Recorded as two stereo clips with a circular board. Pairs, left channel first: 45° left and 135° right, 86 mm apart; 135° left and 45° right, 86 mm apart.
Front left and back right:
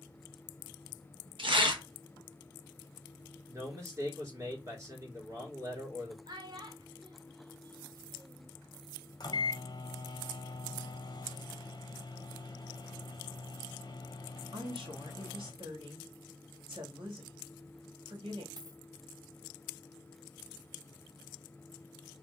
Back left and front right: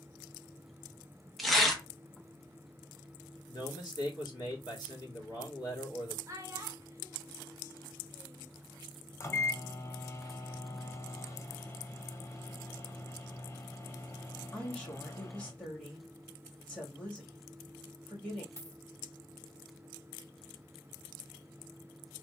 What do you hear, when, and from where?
1.4 s tearing paper: 135° right, 0.9 m
3.5 s a man speaking: 175° left, 3 m
6.3 s a child speaking: 100° right, 1.0 m
9.2 s a microwave: 80° left, 0.8 m
14.5 s a woman speaking: 150° right, 2 m
18.6 s a dropped coin: 170° right, 1.3 m